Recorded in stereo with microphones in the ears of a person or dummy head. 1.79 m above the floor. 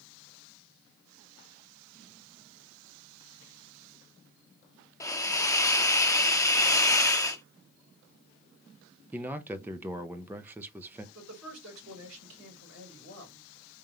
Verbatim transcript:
He knocked at their door when breakfast was finished. But the first explanation came from Andy Lum.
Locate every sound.
5.0 s a hiss: 10° left (ahead or behind), 0.5 m
9.1 s a man speaking: 5° right (ahead or behind), 0.6 m
11.2 s a woman speaking: 65° right (ahead or behind), 3 m